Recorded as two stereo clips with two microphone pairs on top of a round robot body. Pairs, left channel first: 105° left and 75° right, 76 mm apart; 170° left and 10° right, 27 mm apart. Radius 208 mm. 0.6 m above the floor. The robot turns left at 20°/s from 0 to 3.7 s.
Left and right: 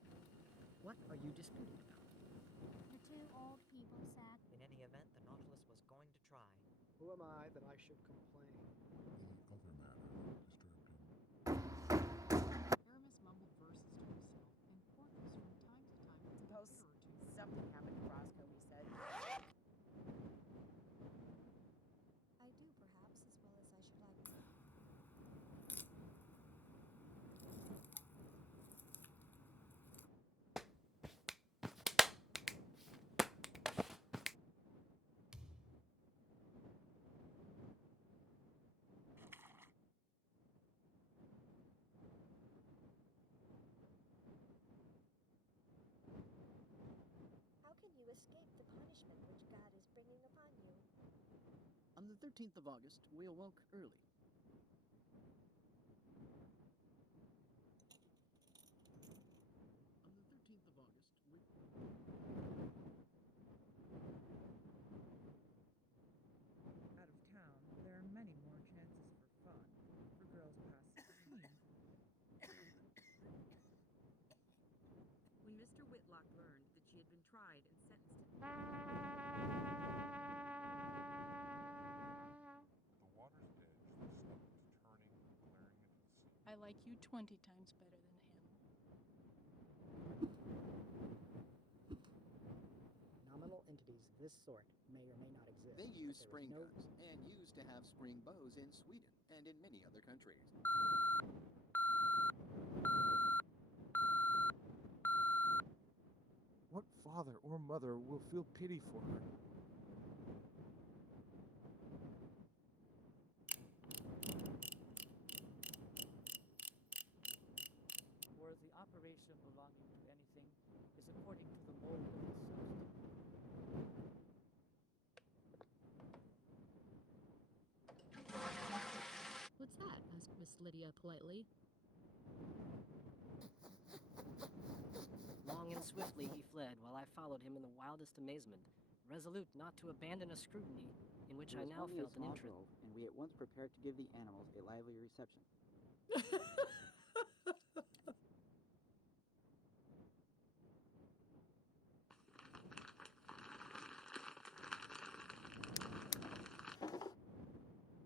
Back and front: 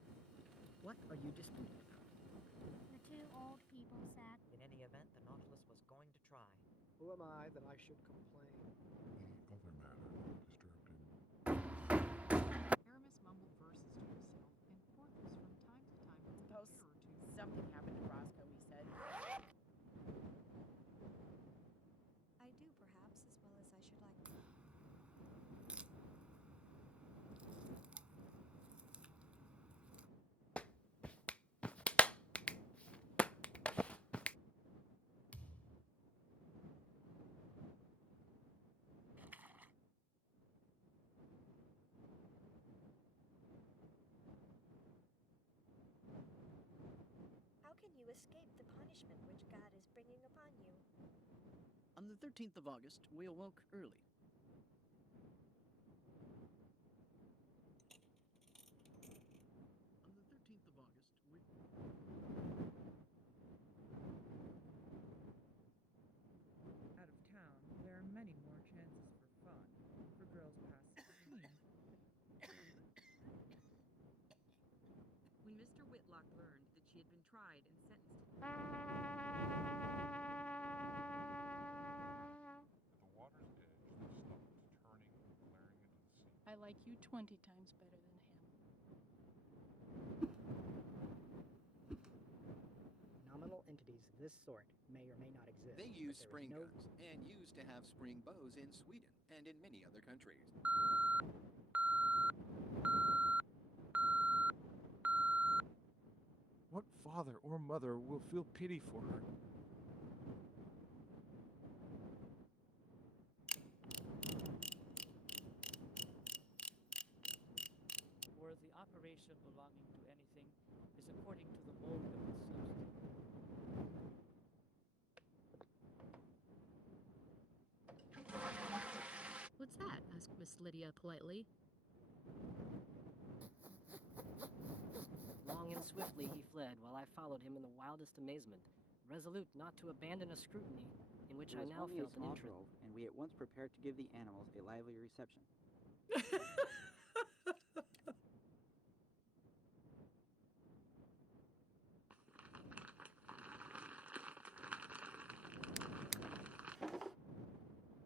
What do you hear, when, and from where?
0.8 s a man speaking: 145° right; by 2.0 s 170° right
2.9 s a woman speaking: 155° left; by 4.4 s 140° left
4.5 s a man speaking: 165° right
7.0 s a man speaking: 150° right
9.2 s a man speaking: 120° left
11.5 s hammering: 35° right
12.8 s a woman speaking: 110° left
16.4 s a woman speaking: 155° left
18.8 s a zipper: 25° left
22.4 s a woman speaking: 75° right
24.2 s a crack: 40° left
30.6 s a clap: 160° right
35.3 s a thud: 155° right
39.2 s a splash: 15° right
47.6 s a woman speaking: 100° right
52.0 s a man speaking: 100° right
57.8 s a dropped coin: 110° right
60.0 s a man speaking: 105° left
67.0 s a woman speaking: 25° right
71.0 s a cough: 50° left
75.4 s a woman speaking: 45° left
78.4 s a trumpet: 150° right
82.9 s a man speaking: 20° right
86.5 s a woman speaking: 20° left
90.2 s a whoosh: 70° right
93.2 s a man speaking: 55° right
95.7 s a man speaking: 90° left
100.7 s an alarm: 40° left
106.7 s a man speaking: 75° right
113.5 s a camera shutter: 145° right
118.4 s a man speaking: 65° left
125.2 s a toilet flushing: 20° left
129.6 s a woman speaking: 85° right
133.4 s sawing: 5° left
135.4 s a man speaking: 25° left
141.5 s a man speaking: 85° left
146.1 s a giggle: 90° left
152.1 s a rattle: 25° left
155.8 s a drawer: 70° left